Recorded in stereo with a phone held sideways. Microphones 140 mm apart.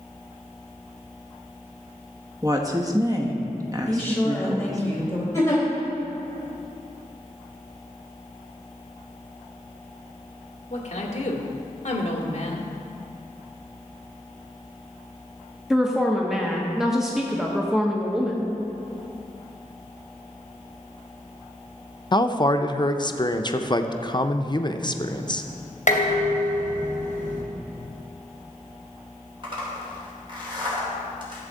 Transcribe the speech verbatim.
What's his name? Asked Be sure and thank you. What can I do? I'm an old man. To reform a man, not to speak about reforming a woman. How far did her experience reflect a common human experience?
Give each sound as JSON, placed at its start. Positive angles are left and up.
{"t": 2.4, "sound": "a woman speaking", "side_deg": -25, "distance_m": 0.9}
{"t": 3.9, "sound": "a woman speaking", "side_deg": 15, "distance_m": 3.5}
{"t": 5.3, "sound": "a giggle", "side_deg": 20, "distance_m": 4.0}
{"t": 10.7, "sound": "a woman speaking", "side_deg": 55, "distance_m": 1.9}
{"t": 15.7, "sound": "a woman speaking", "side_deg": -5, "distance_m": 1.0}
{"t": 22.1, "sound": "a man speaking", "side_deg": 35, "distance_m": 0.5}
{"t": 25.9, "sound": "dishes clattering", "side_deg": 60, "distance_m": 3.0}
{"t": 29.4, "sound": "a zipper", "side_deg": -35, "distance_m": 3.0}